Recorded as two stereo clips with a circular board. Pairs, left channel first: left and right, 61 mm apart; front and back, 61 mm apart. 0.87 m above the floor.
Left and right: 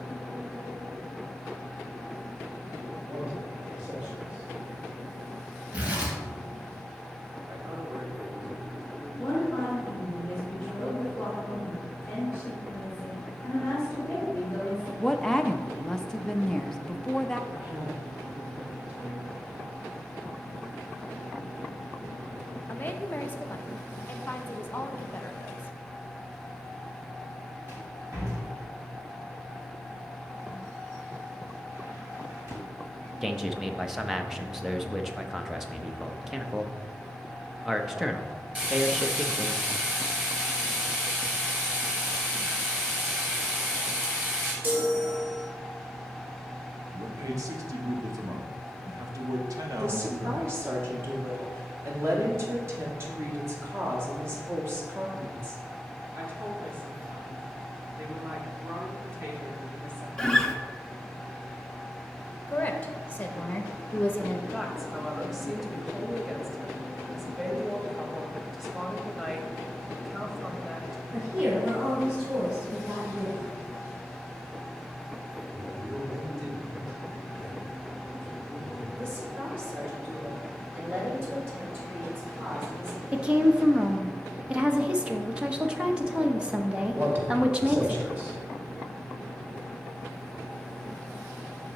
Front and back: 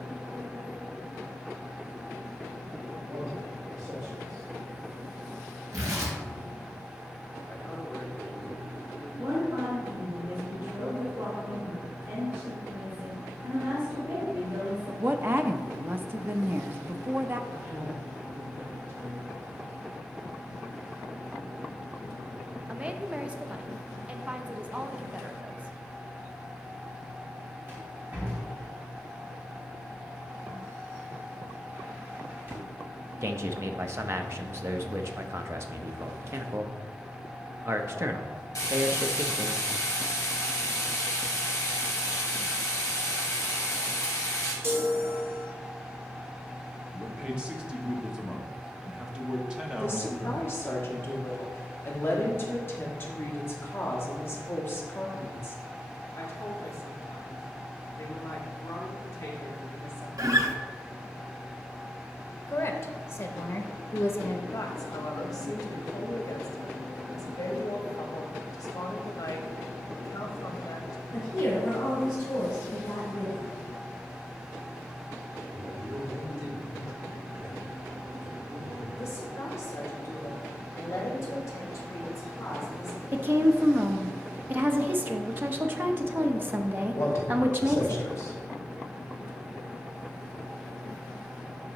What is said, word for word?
What agony must have been theirs before that came. A man who marries for money and finds it is all in better goods. Dangers made by some actions, those which by contrast may be called mechanical, are external. They are shifting things. sixty rubles a month. You have to work ten hours. This surprised Sergeant Doolittle and led him to attempt to read its cause in his host's countenance. I told her sometimes they were like raw potatoes in the sun. Correct, said Warner, who was in an advance, however, seemed to be totally against him. It's a very old couple, responding tonight, not from that. But here were all these chores to be done with. It came from Rome. It has a history which I shall try to tell you someday, and which makes it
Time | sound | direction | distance
3.1 | a man speaking | 155° right | 3 m
5.7 | tearing paper | 155° right | 3 m
7.5 | a man speaking | 70° right | 1.5 m
9.2 | a woman speaking | 165° left | 3 m
15.0 | a woman speaking | 165° left | 0.5 m
17.5 | a woman speaking | 145° right | 1.2 m
22.7 | a woman speaking | 125° left | 0.6 m
27.7 | a rattle | 130° right | 2.5 m
33.2 | a man speaking | 175° right | 0.6 m
38.5 | frying | 30° right | 2.5 m
44.6 | a chime | 145° right | 1.2 m
46.9 | a man speaking | 105° right | 1.0 m
49.8 | a woman speaking | 50° right | 1.6 m
56.1 | a woman speaking | 40° right | 1.7 m
60.2 | a guitar | 170° left | 0.6 m
62.5 | a woman speaking | 30° left | 0.6 m
64.5 | a woman speaking | straight ahead | 1.0 m
71.1 | a woman speaking | 25° right | 2.5 m
75.5 | a man speaking | straight behind | 3 m
79.0 | a woman speaking | 35° right | 3 m
83.1 | a woman speaking | 150° right | 0.6 m
86.9 | a man speaking | 30° right | 1.6 m